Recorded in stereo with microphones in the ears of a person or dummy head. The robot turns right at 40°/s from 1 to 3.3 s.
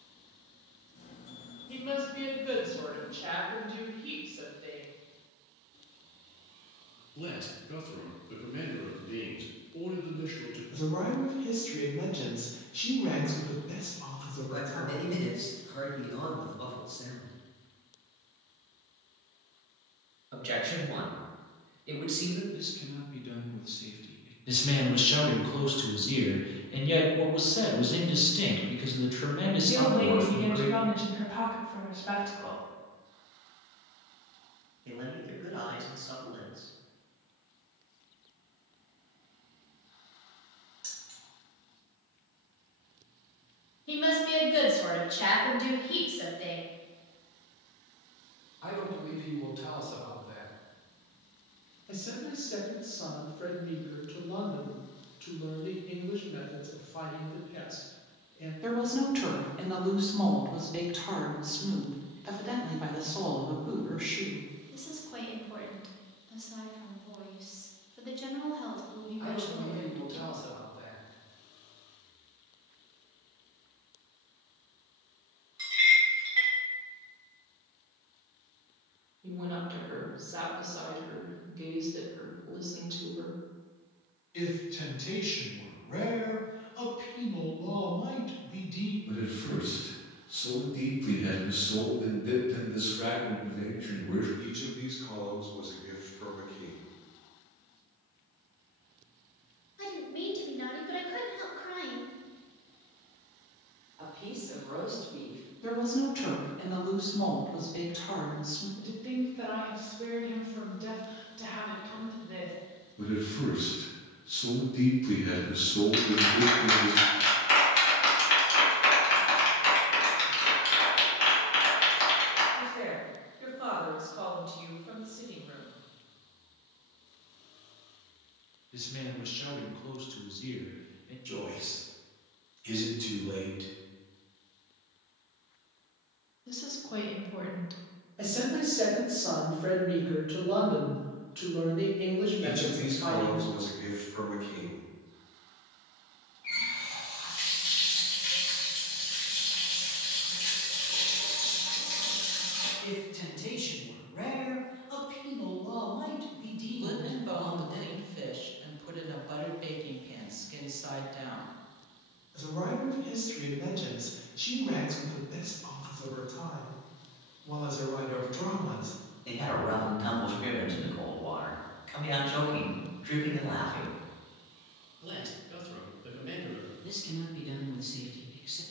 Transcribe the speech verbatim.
He must be a good sort of chap and do heaps of things. Last, Guthrum, the commander of the Danes, ordered the minstrel to... As a writer of history and legends, she ranks with the best authors of But how many minutes hurried we on with muffled sound? Objection one. It would seem that this cannot be done with safety. This man was shouting close to his ear, and yet what was said was indistinct because of the tremendous uproar from the great... The old lady began to rummage in her pocket for her spectacle. They lend me their good eyes and supple limbs. He must be a good sort of chap and do heaps of things. I don't believe he will tell us about that. I sent my second son, Fred Meeker, to London to learn the English methods of fighting the pest. And there was no turf, and the loose mold was baked hard and smooth, evidently by the sole of a boot or shoe. This is quite important, aside from voice. For the general health, we will be much lower. I don't believe he will tell us about that. He went up to her, sat beside her, gazed at her, listened to her. If temptation were rare, a penal law might be deep. But at first, so deeply had his soul been dipped in this fragment of ancient worship. Each of these columns was a gift from a king. I didn't mean to be naughty, but I couldn't help crying. A piece of roast beef. There was no turf, and the loose mold was baked hard and smooth. To think that I have spared him from death, to have it come to this. But at first, so deeply had his soul been dipped in this... Miss Baird, your father is calling to you from the sitting room. This man was shouting close to his ear. And Joyce, is it too late? This is quite important. I sent my second son, Fred Meeker, to London to learn the English methods of fighting. Each of these columns was a gift from a king. If temptation were rare, a penal law might be deemed. Flint and bone the cleaned fish and put in a buttered baking pan, skinned side down. As a writer of history and legends, she ranks with the best authors of her time. While as a writer of dramas, they had a rough and tumble scrimmage in the cold water, coming out joking, dripping and laughing. Last, Guthrum, the commander of... This cannot be done with safety, except...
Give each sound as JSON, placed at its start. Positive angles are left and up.
{"t": 1.7, "sound": "a woman speaking", "azimuth_deg": 140, "distance_m": 0.7}
{"t": 7.2, "sound": "a man speaking", "side_deg": 75, "distance_m": 1.4}
{"t": 10.7, "sound": "a woman speaking", "side_deg": 35, "distance_m": 0.6}
{"t": 14.5, "sound": "a man speaking", "side_deg": 35, "distance_m": 1.0}
{"t": 20.3, "sound": "a man speaking", "side_deg": -45, "distance_m": 0.7}
{"t": 22.5, "sound": "a man speaking", "side_deg": 50, "distance_m": 0.8}
{"t": 24.5, "sound": "a man speaking", "side_deg": 30, "distance_m": 0.7}
{"t": 29.7, "sound": "a woman speaking", "side_deg": 15, "distance_m": 0.9}
{"t": 34.9, "sound": "a man speaking", "side_deg": -65, "distance_m": 0.6}
{"t": 40.8, "sound": "keys jangling", "side_deg": -20, "distance_m": 0.8}
{"t": 43.9, "sound": "a woman speaking", "side_deg": 55, "distance_m": 1.1}
{"t": 48.6, "sound": "a man speaking", "side_deg": 90, "distance_m": 1.3}
{"t": 51.9, "sound": "a woman speaking", "side_deg": 45, "distance_m": 0.7}
{"t": 58.6, "sound": "a woman speaking", "side_deg": 0, "distance_m": 0.6}
{"t": 64.7, "sound": "a woman speaking", "side_deg": 0, "distance_m": 0.7}
{"t": 69.2, "sound": "a man speaking", "side_deg": 40, "distance_m": 1.7}
{"t": 75.6, "sound": "a clink", "side_deg": -15, "distance_m": 0.7}
{"t": 79.2, "sound": "a woman speaking", "side_deg": -20, "distance_m": 0.9}
{"t": 84.3, "sound": "a man speaking", "side_deg": 40, "distance_m": 1.7}
{"t": 89.0, "sound": "a man speaking", "side_deg": 70, "distance_m": 1.5}
{"t": 94.4, "sound": "a man speaking", "side_deg": 5, "distance_m": 0.5}
{"t": 99.8, "sound": "a woman speaking", "side_deg": 45, "distance_m": 1.3}
{"t": 104.0, "sound": "a woman speaking", "side_deg": -20, "distance_m": 0.9}
{"t": 105.6, "sound": "a woman speaking", "side_deg": 85, "distance_m": 1.1}
{"t": 108.8, "sound": "a woman speaking", "side_deg": -25, "distance_m": 0.7}
{"t": 113.0, "sound": "a man speaking", "side_deg": 65, "distance_m": 1.0}
{"t": 115.9, "sound": "a clap", "side_deg": 55, "distance_m": 1.0}
{"t": 122.5, "sound": "a woman speaking", "side_deg": -25, "distance_m": 0.6}
{"t": 128.7, "sound": "a man speaking", "side_deg": 55, "distance_m": 0.7}
{"t": 131.2, "sound": "a man speaking", "side_deg": -15, "distance_m": 1.2}
{"t": 136.5, "sound": "a woman speaking", "side_deg": 20, "distance_m": 0.5}
{"t": 138.2, "sound": "a woman speaking", "side_deg": -10, "distance_m": 0.8}
{"t": 142.4, "sound": "a man speaking", "side_deg": 65, "distance_m": 1.4}
{"t": 146.4, "sound": "a running tap", "side_deg": 55, "distance_m": 0.7}
{"t": 152.8, "sound": "a man speaking", "side_deg": 65, "distance_m": 1.1}
{"t": 156.8, "sound": "a woman speaking", "side_deg": -45, "distance_m": 0.6}
{"t": 162.3, "sound": "a woman speaking", "side_deg": 20, "distance_m": 1.4}
{"t": 169.2, "sound": "a man speaking", "side_deg": 30, "distance_m": 1.5}
{"t": 175.0, "sound": "a man speaking", "side_deg": -35, "distance_m": 0.7}
{"t": 176.8, "sound": "a man speaking", "side_deg": 70, "distance_m": 1.4}